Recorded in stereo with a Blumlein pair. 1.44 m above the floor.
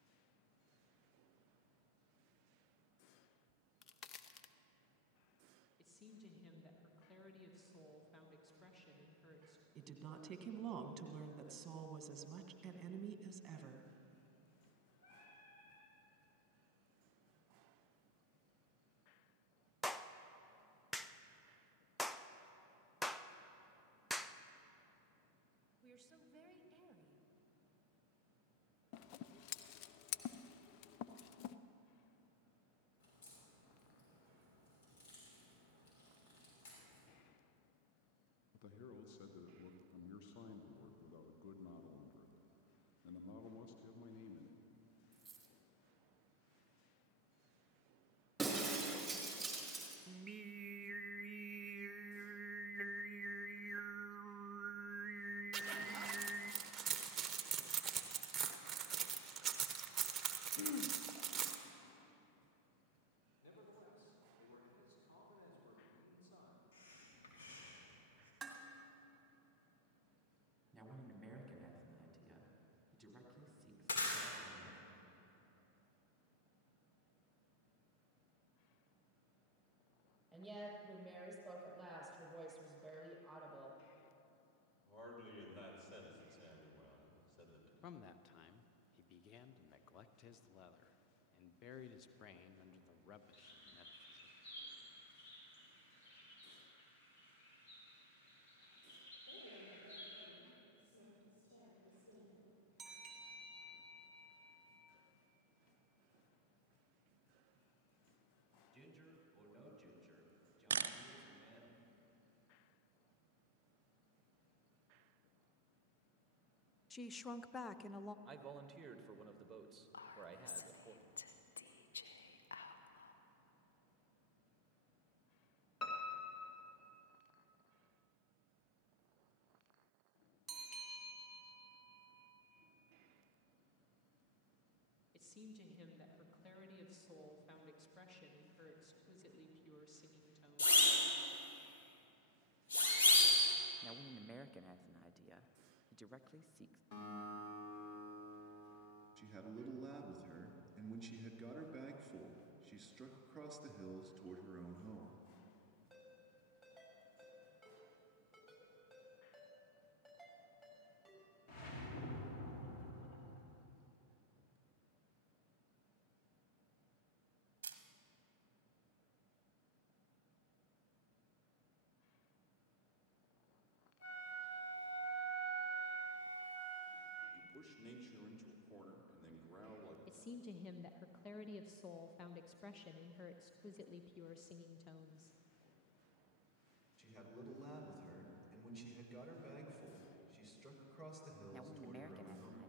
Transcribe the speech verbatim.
It seemed to him that her clarity of soul found expression in her. It did not take him long to learn that Saul was as much an enemy as ever. We are so very airy. The herald said that it looked a mere signboard without a good model under it, and the model must have my name in it. Now when an American has an idea, he directly seeks And yet, when Mary spoke at last, her voice was barely audible. Hardly in that sense, Samuel, said that. From that time, he began to neglect his leather and buried his brain under the rubbish of metaphysics. Ginger or no ginger, John is a man. She shrunk back in a long... I volunteered for one of the boats, where I had a point. D J It seemed to him that her clarity of soul found expression in her exquisitely pure singing tone. Now when an American has an idea, he directly seeks... She had a little lad with her, and when she had got her bag full, she struck across the hills toward her own home. Push nature into a corner and then growl like... It seemed to him that her clarity of soul found expression in her exquisitely pure singing tones. She had a little lad with her, and when she had got her bag full, she struck across the hills toward her own home.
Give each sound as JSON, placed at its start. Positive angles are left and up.
{"t": 3.5, "sound": "a crack", "azimuth_deg": 30, "distance_m": 0.7}
{"t": 5.8, "sound": "a woman speaking", "azimuth_deg": 5, "distance_m": 1.9}
{"t": 9.8, "sound": "a woman speaking", "azimuth_deg": -25, "distance_m": 1.6}
{"t": 15.0, "sound": "singing", "azimuth_deg": 60, "distance_m": 5.5}
{"t": 19.8, "sound": "a clap", "azimuth_deg": 5, "distance_m": 0.6}
{"t": 25.8, "sound": "a woman speaking", "azimuth_deg": -15, "distance_m": 1.8}
{"t": 28.9, "sound": "scissors", "azimuth_deg": 45, "distance_m": 0.5}
{"t": 33.0, "sound": "a crack", "azimuth_deg": 50, "distance_m": 6.5}
{"t": 38.5, "sound": "a man speaking", "azimuth_deg": 45, "distance_m": 1.0}
{"t": 45.1, "sound": "a dropped coin", "azimuth_deg": -15, "distance_m": 2.5}
{"t": 48.4, "sound": "breaking glass", "azimuth_deg": -5, "distance_m": 4.0}
{"t": 50.1, "sound": "singing", "azimuth_deg": -15, "distance_m": 0.5}
{"t": 55.5, "sound": "a zipper", "azimuth_deg": -20, "distance_m": 1.2}
{"t": 60.6, "sound": "throat clearing", "azimuth_deg": 40, "distance_m": 1.1}
{"t": 63.4, "sound": "a man speaking", "azimuth_deg": 55, "distance_m": 5.0}
{"t": 66.7, "sound": "breathing", "azimuth_deg": 60, "distance_m": 3.0}
{"t": 68.4, "sound": "dishes clattering", "azimuth_deg": -10, "distance_m": 2.5}
{"t": 70.7, "sound": "a man speaking", "azimuth_deg": 0, "distance_m": 5.0}
{"t": 73.9, "sound": "breaking glass", "azimuth_deg": 70, "distance_m": 2.5}
{"t": 80.3, "sound": "a woman speaking", "azimuth_deg": -5, "distance_m": 6.5}
{"t": 84.8, "sound": "a man speaking", "azimuth_deg": 30, "distance_m": 6.0}
{"t": 87.8, "sound": "a man speaking", "azimuth_deg": 35, "distance_m": 0.6}
{"t": 93.3, "sound": "a bird", "azimuth_deg": 50, "distance_m": 6.0}
{"t": 99.3, "sound": "a woman speaking", "azimuth_deg": 65, "distance_m": 5.0}
{"t": 102.8, "sound": "a bell", "azimuth_deg": -10, "distance_m": 3.0}
{"t": 108.7, "sound": "a man speaking", "azimuth_deg": 0, "distance_m": 5.0}
{"t": 110.7, "sound": "a camera shutter", "azimuth_deg": -65, "distance_m": 0.6}
{"t": 116.9, "sound": "a woman speaking", "azimuth_deg": 15, "distance_m": 0.6}
{"t": 118.2, "sound": "a man speaking", "azimuth_deg": -15, "distance_m": 1.4}
{"t": 119.9, "sound": "whispering", "azimuth_deg": 70, "distance_m": 1.0}
{"t": 125.8, "sound": "a piano", "azimuth_deg": 25, "distance_m": 1.9}
{"t": 130.5, "sound": "a bell", "azimuth_deg": -20, "distance_m": 1.9}
{"t": 135.1, "sound": "a woman speaking", "azimuth_deg": 25, "distance_m": 2.5}
{"t": 140.6, "sound": "a siren", "azimuth_deg": 65, "distance_m": 3.5}
{"t": 143.8, "sound": "a man speaking", "azimuth_deg": 0, "distance_m": 0.7}
{"t": 146.9, "sound": "a guitar", "azimuth_deg": 45, "distance_m": 3.5}
{"t": 149.2, "sound": "a man speaking", "azimuth_deg": -15, "distance_m": 3.0}
{"t": 155.9, "sound": "a ringtone", "azimuth_deg": 5, "distance_m": 6.5}
{"t": 161.5, "sound": "a whoosh", "azimuth_deg": 40, "distance_m": 3.0}
{"t": 167.6, "sound": "a camera shutter", "azimuth_deg": -70, "distance_m": 0.9}
{"t": 174.0, "sound": "a flute", "azimuth_deg": 60, "distance_m": 6.0}
{"t": 177.3, "sound": "a man speaking", "azimuth_deg": 20, "distance_m": 3.5}
{"t": 180.1, "sound": "a woman speaking", "azimuth_deg": 30, "distance_m": 0.6}
{"t": 187.0, "sound": "a man speaking", "azimuth_deg": 10, "distance_m": 5.5}
{"t": 191.5, "sound": "a man speaking", "azimuth_deg": 0, "distance_m": 1.0}